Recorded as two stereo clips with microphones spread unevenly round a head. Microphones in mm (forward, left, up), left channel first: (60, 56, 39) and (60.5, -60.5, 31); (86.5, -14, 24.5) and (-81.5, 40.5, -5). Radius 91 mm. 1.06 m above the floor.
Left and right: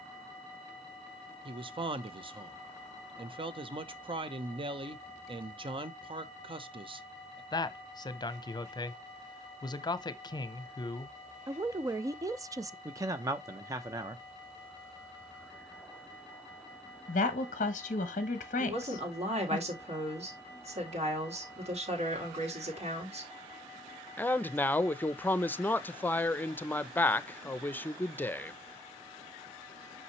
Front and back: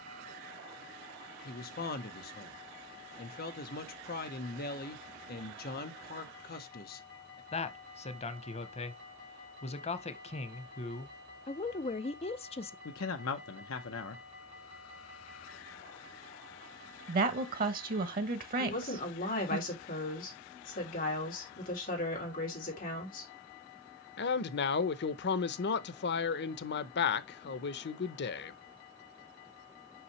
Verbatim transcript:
He was fond of his home, and felt as much pride in Nelly and John Parke Custis. "That," said Don Quixote, "was a Gothic king who—" "I wonder where he is just now." "We cannot mount them in half an hour." "That will cost you a hundred francs." "He wasn't alive, I suppose," said Giles, with a shudder on Grace's account. "And now, if you'll promise not to fire into my back, I'll wish you good day."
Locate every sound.
1.4 s a man speaking: 55° right, 0.9 m
7.5 s a man speaking: 40° left, 0.8 m
11.5 s a woman speaking: 65° right, 0.5 m
12.8 s a man speaking: 30° right, 0.6 m
17.1 s a woman speaking: 125° left, 0.9 m
18.6 s a woman speaking: 65° right, 3 m
24.2 s a man speaking: 15° left, 0.7 m